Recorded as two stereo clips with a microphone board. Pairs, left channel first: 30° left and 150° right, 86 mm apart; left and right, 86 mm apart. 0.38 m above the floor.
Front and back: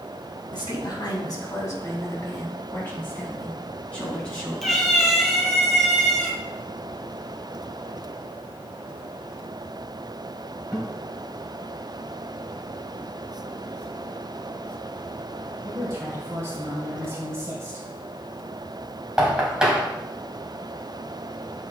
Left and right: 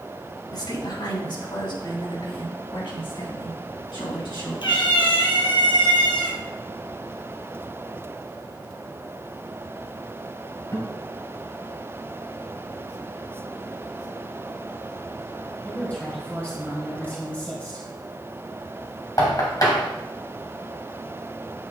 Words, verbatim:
The street behind was closed by another band, marching steadily, shoulder to shoulder. I will try to force them on you unless you insist.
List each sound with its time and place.
0.5 s a woman speaking: 60° left, 2.5 m; by 4.8 s 110° left, 3.5 m
4.6 s a cat meowing: 115° left, 2 m
10.7 s a guitar: 140° left, 2.5 m
15.6 s a woman speaking: 160° left, 2.5 m
19.2 s knocking: 130° left, 1.8 m